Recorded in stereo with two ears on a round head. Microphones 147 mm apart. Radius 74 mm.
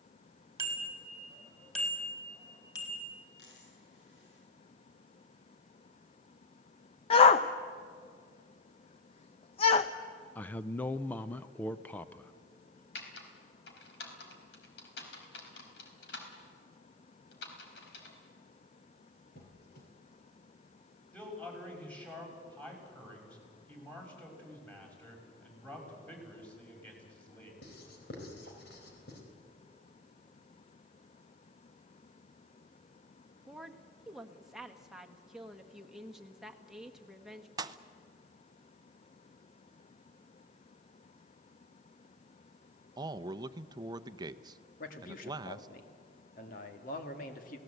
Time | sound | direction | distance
0.6 | a bicycle bell | 20° right (ahead or behind) | 3 m
3.4 | a dropped coin | 85° left | 8 m
7.1 | a shout | 35° left (ahead or behind) | 0.7 m
10.3 | a man speaking | 10° left (ahead or behind) | 0.7 m
12.9 | typing on a keyboard | 80° left | 4 m
19.4 | a squeak | 70° left (ahead or behind) | 4.5 m
21.1 | a man speaking | 10° left (ahead or behind) | 6 m
27.6 | writing | 70° left (ahead or behind) | 4.5 m
33.5 | a woman speaking | 5° right (ahead or behind) | 1.6 m
37.6 | a pop | 25° right (ahead or behind) | 0.7 m
43.0 | a man speaking | 25° right (ahead or behind) | 0.7 m
44.8 | a man speaking | 50° left (ahead or behind) | 2 m